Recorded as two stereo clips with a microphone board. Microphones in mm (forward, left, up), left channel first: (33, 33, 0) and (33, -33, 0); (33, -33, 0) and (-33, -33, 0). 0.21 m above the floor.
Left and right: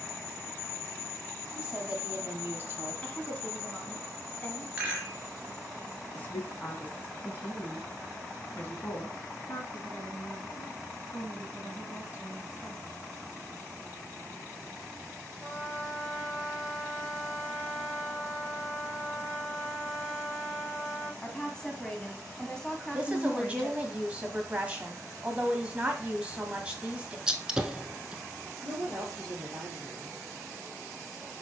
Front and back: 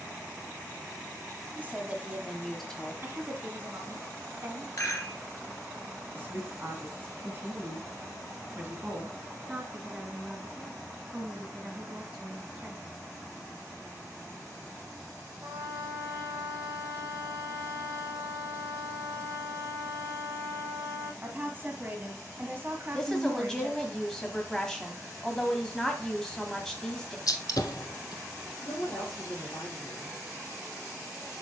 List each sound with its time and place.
1.6 s a woman speaking: 160° right, 1.2 m; by 2.9 s 70° right, 1.3 m
3.0 s a woman speaking: 150° left, 1.5 m
4.8 s a rattle: 25° right, 3 m
6.1 s a woman speaking: 140° left, 2 m
9.5 s a woman speaking: 115° left, 1.7 m
15.4 s a trumpet: 165° left, 3 m
21.2 s a woman speaking: 155° left, 1.2 m
22.9 s a woman speaking: 70° right, 1.3 m
27.3 s a gunshot: 15° right, 0.7 m
28.6 s a woman speaking: 10° right, 4 m